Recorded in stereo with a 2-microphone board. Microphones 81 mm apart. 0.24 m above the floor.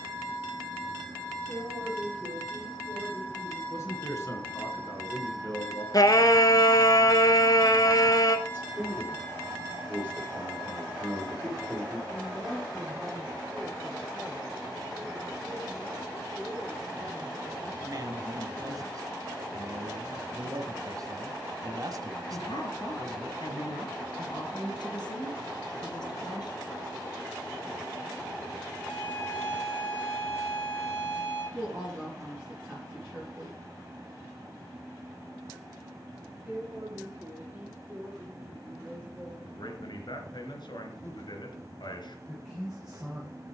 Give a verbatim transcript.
Wasn't there some talk about windmill walls? Spending based upon how green the picture became the lifetime value source of support. And he does it. And the local folks know. And last year, the top prize was given out to offer it to the city. It was a cash prize. We'll all go home to Topsy Turvy. Rate money back payments are included in it by a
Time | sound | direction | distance
1.5 | a woman speaking | centre (ahead or behind) | 7.5 m
3.7 | a man speaking | 35° left (ahead or behind) | 3.5 m
5.9 | singing | 50° left (ahead or behind) | 0.8 m
8.5 | a man speaking | 20° right (ahead or behind) | 6 m
12.1 | a woman speaking | centre (ahead or behind) | 6.5 m
17.8 | a man speaking | 45° right (ahead or behind) | 1.3 m
22.3 | a woman speaking | 60° left (ahead or behind) | 3.5 m
28.8 | a violin | 20° left (ahead or behind) | 7 m
31.5 | a woman speaking | 20° right (ahead or behind) | 4 m
36.5 | a woman speaking | 20° right (ahead or behind) | 5 m
39.5 | a man speaking | 65° left (ahead or behind) | 3.5 m
42.3 | a man speaking | centre (ahead or behind) | 8 m